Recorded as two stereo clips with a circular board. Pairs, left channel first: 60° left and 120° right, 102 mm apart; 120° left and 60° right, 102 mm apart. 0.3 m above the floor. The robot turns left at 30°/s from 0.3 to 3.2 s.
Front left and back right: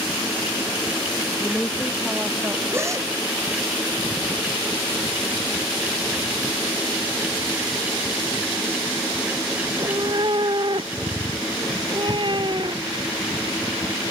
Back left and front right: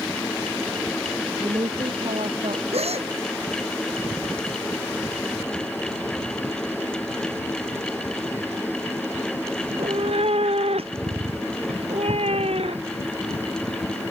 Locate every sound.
1.4 s a woman speaking: 20° right; by 2.6 s 55° right
2.7 s a gasp: 55° right; by 3.1 s 65° right
9.6 s a cat meowing: 80° right